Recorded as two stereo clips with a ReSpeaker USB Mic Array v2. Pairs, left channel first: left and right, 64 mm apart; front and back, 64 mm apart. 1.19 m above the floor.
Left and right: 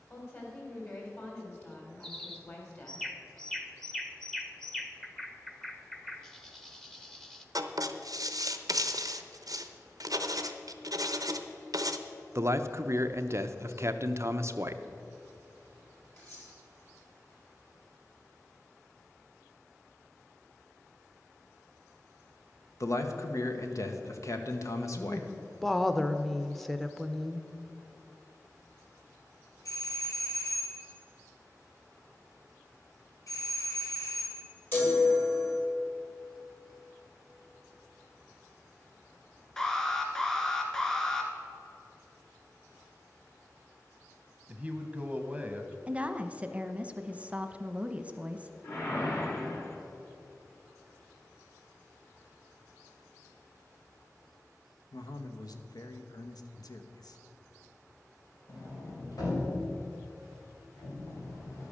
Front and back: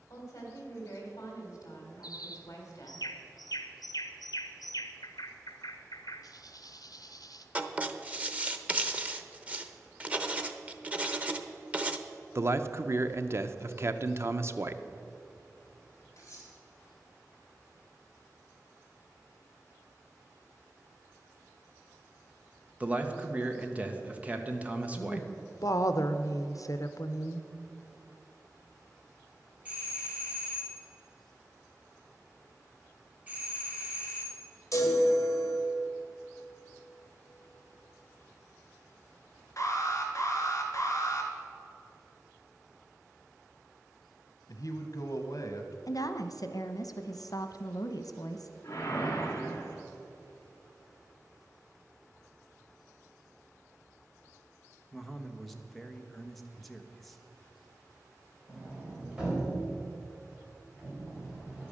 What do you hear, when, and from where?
0.1 s a woman speaking: 40° left, 3.5 m
2.0 s a bird: 5° left, 0.8 m
7.5 s writing: 110° right, 0.7 m
12.3 s a man speaking: 135° right, 0.6 m
16.2 s cutlery clinking: 45° left, 5 m
22.8 s a man speaking: 115° left, 1.1 m
25.0 s a woman speaking: 5° left, 0.7 m
29.6 s a doorbell: 115° left, 1.5 m
34.7 s a chime: 35° left, 2 m
39.6 s an alarm: 15° left, 2 m
44.5 s a man speaking: 10° right, 0.9 m
45.9 s a woman speaking: 20° right, 0.8 m
48.6 s a whoosh: 45° left, 2 m
54.9 s a man speaking: 90° left, 1.1 m
58.5 s a sliding door: 105° left, 4 m